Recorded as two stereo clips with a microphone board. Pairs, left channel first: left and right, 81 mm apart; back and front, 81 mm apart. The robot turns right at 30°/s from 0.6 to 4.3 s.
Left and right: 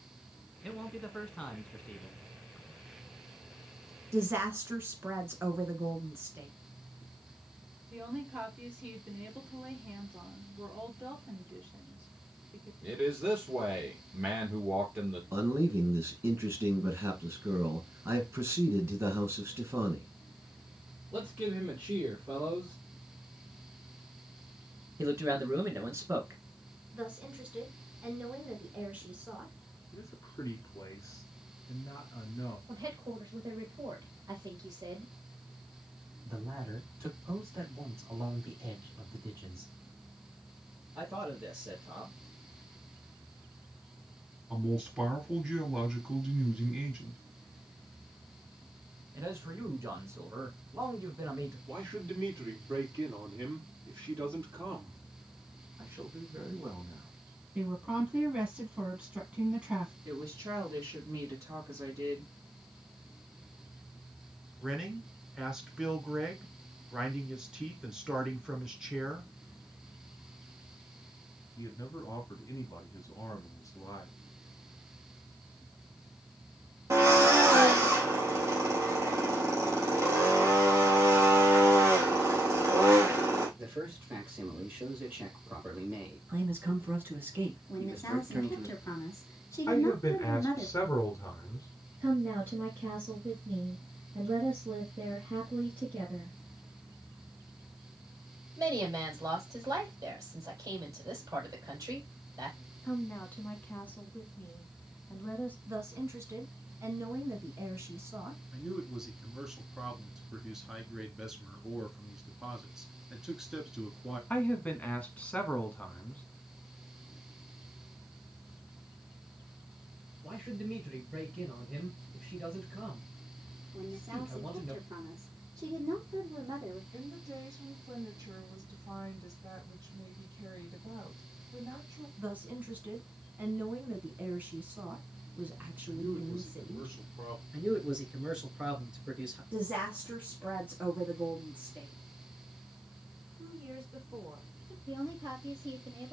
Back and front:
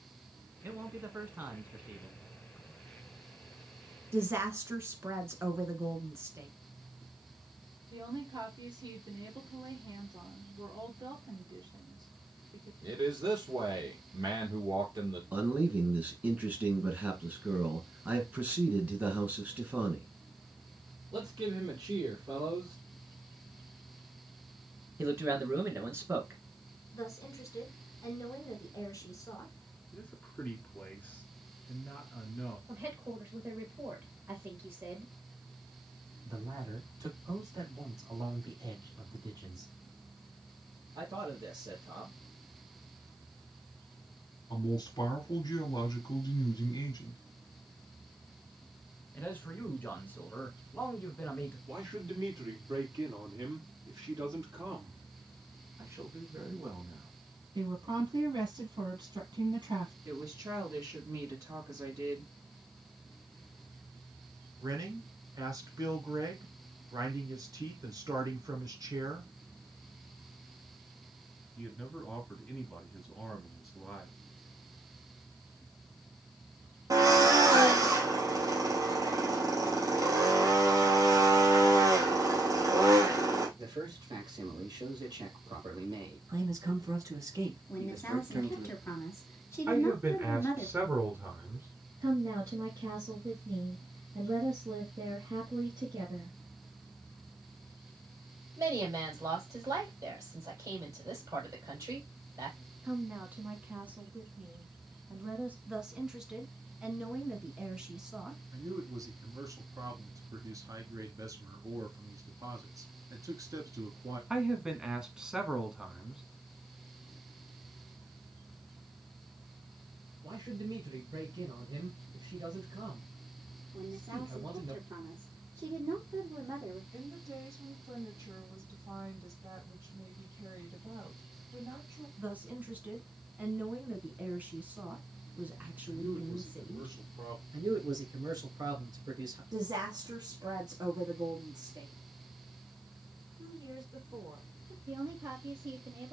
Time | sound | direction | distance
0.6 | a man speaking | 5° left | 1.1 m
4.1 | a woman speaking | 50° right | 1.5 m
7.9 | a woman speaking | 20° right | 2.5 m
12.8 | a man speaking | 25° right | 3 m
15.3 | a man speaking | 55° right | 1.6 m
21.1 | a man speaking | 30° right | 3 m
25.0 | a man speaking | 45° right | 1.7 m
26.9 | a woman speaking | 160° right | 1.9 m
29.9 | a man speaking | 120° left | 1.8 m
32.7 | a woman speaking | 55° right | 3 m
36.2 | a man speaking | 35° right | 4 m
41.0 | a man speaking | 25° right | 3.5 m
44.5 | a man speaking | 175° left | 2 m
49.1 | a man speaking | 125° right | 1.7 m
51.7 | a man speaking | 40° right | 3.5 m
55.8 | a man speaking | 40° right | 2.5 m
57.5 | a woman speaking | 15° right | 3.5 m
60.0 | a woman speaking | 45° right | 3 m
64.6 | a man speaking | 10° right | 2 m
71.6 | a man speaking | 90° left | 1.9 m
76.9 | a drill | 40° right | 3 m
83.6 | a man speaking | 30° right | 4 m
86.3 | a man speaking | 35° right | 2 m
87.7 | a woman speaking | 130° left | 2 m
89.7 | a man speaking | 55° left | 1.4 m
92.0 | a woman speaking | 35° right | 2.5 m
98.6 | a woman speaking | 45° right | 4 m
102.8 | a woman speaking | 50° left | 1.1 m
105.7 | a woman speaking | 75° right | 1.5 m
108.5 | a man speaking | 10° right | 1.5 m
114.3 | a man speaking | 65° left | 1.2 m
120.2 | a man speaking | 15° right | 2.5 m
123.7 | a woman speaking | 45° right | 4 m
126.9 | a woman speaking | 50° right | 4.5 m
132.2 | a woman speaking | 45° right | 1.3 m
135.9 | a man speaking | 35° right | 4 m
137.5 | a man speaking | 15° right | 2 m
139.5 | a woman speaking | 20° right | 1.8 m
143.4 | a woman speaking | 30° right | 3.5 m
144.9 | a woman speaking | 45° right | 4 m